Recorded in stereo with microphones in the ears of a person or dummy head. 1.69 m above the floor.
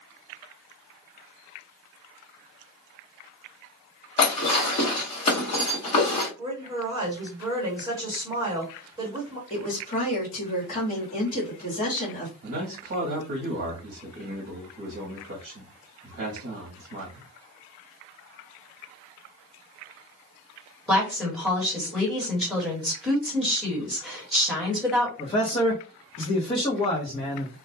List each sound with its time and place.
4.2 s dishes clattering: 35° left (ahead or behind), 1.3 m
6.4 s a woman speaking: 20° right (ahead or behind), 1.0 m
9.5 s a woman speaking: 45° left (ahead or behind), 1.2 m
12.4 s a man speaking: 45° right (ahead or behind), 0.9 m
20.9 s a woman speaking: 5° left (ahead or behind), 1.1 m
25.2 s a man speaking: 35° left (ahead or behind), 0.6 m